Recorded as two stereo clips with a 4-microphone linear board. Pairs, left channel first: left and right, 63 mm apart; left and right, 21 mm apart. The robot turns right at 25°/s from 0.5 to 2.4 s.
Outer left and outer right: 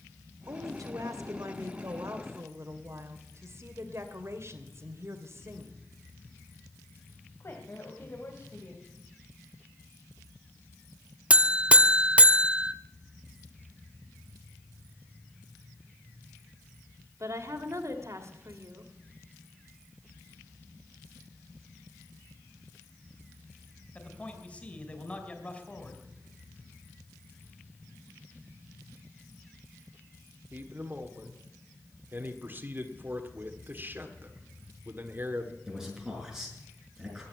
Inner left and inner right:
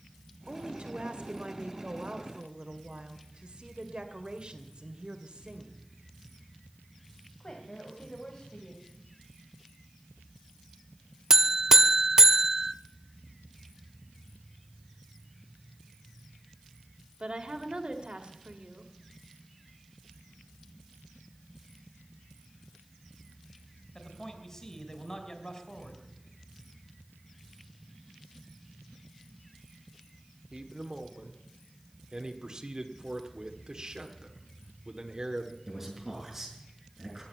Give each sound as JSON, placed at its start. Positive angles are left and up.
{"t": 0.5, "sound": "a woman speaking", "azimuth_deg": -105, "distance_m": 1.9}
{"t": 7.4, "sound": "a woman speaking", "side_deg": 45, "distance_m": 2.0}
{"t": 11.3, "sound": "a buzzer", "side_deg": -20, "distance_m": 0.7}
{"t": 17.2, "sound": "a woman speaking", "side_deg": -50, "distance_m": 2.0}
{"t": 23.9, "sound": "a man speaking", "side_deg": 20, "distance_m": 2.5}
{"t": 30.5, "sound": "a man speaking", "side_deg": -30, "distance_m": 1.5}
{"t": 35.7, "sound": "a man speaking", "side_deg": -10, "distance_m": 6.5}